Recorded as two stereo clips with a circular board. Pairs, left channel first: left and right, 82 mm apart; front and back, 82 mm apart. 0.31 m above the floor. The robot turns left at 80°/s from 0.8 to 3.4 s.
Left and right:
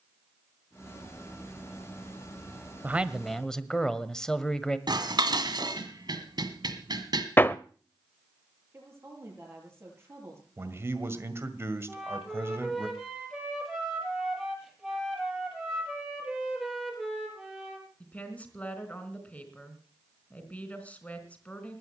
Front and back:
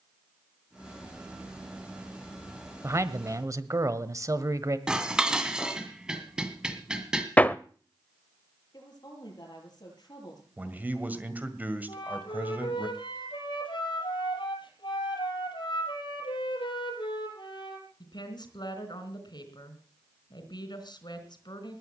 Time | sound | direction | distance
2.8 | a man speaking | 145° right | 1.2 m
4.9 | dishes clattering | 100° right | 1.7 m
7.4 | hammering | 55° left | 0.6 m
8.7 | a woman speaking | 35° right | 8 m
10.6 | a man speaking | 125° right | 1.8 m
11.9 | a flute | 10° right | 4.5 m
18.0 | a woman speaking | 20° left | 3.5 m